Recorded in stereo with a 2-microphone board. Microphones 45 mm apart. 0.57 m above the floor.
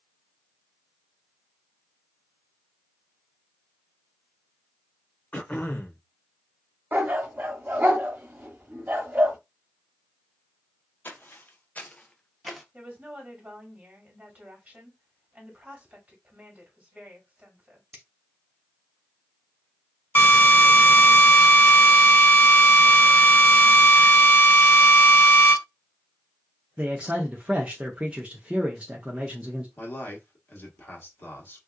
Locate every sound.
5.3 s throat clearing: 30° left (ahead or behind), 0.8 m
6.9 s a dog barking: 45° right (ahead or behind), 0.8 m
11.1 s footsteps: 55° left (ahead or behind), 0.9 m; by 12.6 s centre (ahead or behind), 0.8 m
12.7 s a woman speaking: 30° right (ahead or behind), 1.7 m
17.9 s a finger snap: 30° right (ahead or behind), 1.2 m
20.1 s a drill: 60° left (ahead or behind), 1.3 m
26.8 s a man speaking: 30° right (ahead or behind), 0.7 m
29.8 s a man speaking: 50° left (ahead or behind), 1.2 m